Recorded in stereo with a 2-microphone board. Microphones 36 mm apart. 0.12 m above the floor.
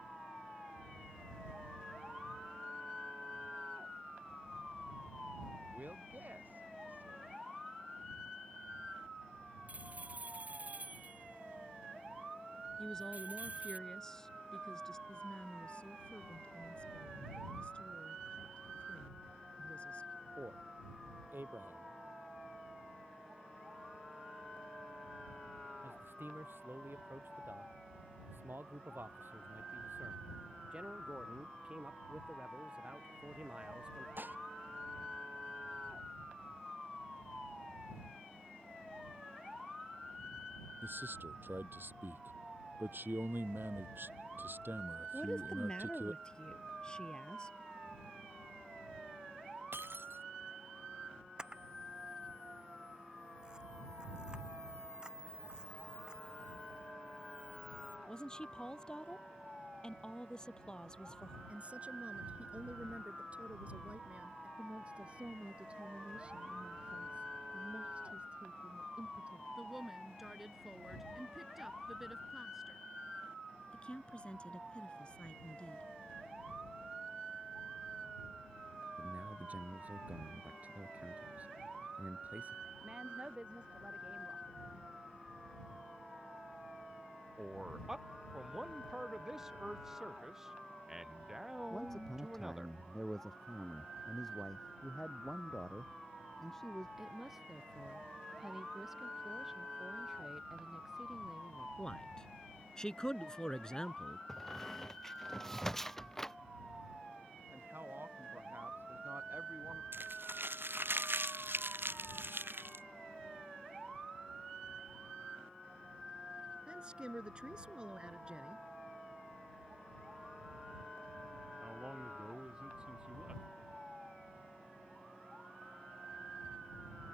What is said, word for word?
We'll guess. He was all the more furious because just his manner was so fervent and inspired that Mister Rory caught the flame and was his cue. Or Abraham. As the steamer slowly approached the dock, a small group of officers might be discerned. General Gordon came up with the rebels about forty miles from... His sister tried to speak, but she only managed to stammer a few inarticulate... What is the matter with you? She asked. Wasn't she Paul's daughter? And all this applause was for her. In such a moment, he only remembered that Toto was a white man. Amongst a somber determination in her face, he matched his taking impotent. The woman darted forward and picked up the bit of plaster. The camp presented a pitiful sight indeed. But now the generals are gone back to their counters, and in place of... Man's no business to let a game rock. Or up from one part of this earth's surface and down Once upon to a another. Time, there was a farmer and his wife who had one daughter, and she was... It must, therefore, have a brisk and flourishing foreign trade at an exceedingly remote... Quite. She could, for example... And how often, perhaps, does not everyone... And Skimmer the tree swallow, added Jenny. How long ago is it since you left?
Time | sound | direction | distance
5.7 | a man speaking | 50° right (ahead or behind) | ?
9.7 | a bell | 45° right (ahead or behind) | ?
12.8 | a woman speaking | 15° left (ahead or behind) | ?
15.1 | a woman speaking | 30° left (ahead or behind) | ?
20.4 | a man speaking | 65° right (ahead or behind) | ?
25.8 | a man speaking | 65° right (ahead or behind) | ?
30.7 | a man speaking | 25° right (ahead or behind) | ?
34.2 | dishes clattering | 60° right (ahead or behind) | ?
40.8 | a man speaking | 65° right (ahead or behind) | ?
45.1 | a woman speaking | 25° left (ahead or behind) | ?
49.7 | breaking glass | 70° right (ahead or behind) | ?
51.4 | a camera shutter | 20° right (ahead or behind) | ?
58.1 | a woman speaking | 20° left (ahead or behind) | ?
61.5 | a woman speaking | 35° right (ahead or behind) | ?
64.6 | a woman speaking | 30° right (ahead or behind) | ?
69.6 | a woman speaking | 10° right (ahead or behind) | ?
73.7 | a woman speaking | 30° left (ahead or behind) | ?
79.0 | a man speaking | 40° right (ahead or behind) | ?
82.8 | a woman speaking | 30° right (ahead or behind) | ?
87.4 | a man speaking | 10° right (ahead or behind) | ?
91.7 | a man speaking | 10° left (ahead or behind) | ?
97.0 | a woman speaking | 10° right (ahead or behind) | ?
101.8 | a man speaking | 20° left (ahead or behind) | ?
104.3 | a squeak | 10° left (ahead or behind) | ?
107.5 | a man speaking | 70° right (ahead or behind) | ?
109.9 | crumpling | 70° right (ahead or behind) | ?
116.7 | a man speaking | 25° right (ahead or behind) | ?
121.6 | a man speaking | 25° right (ahead or behind) | ?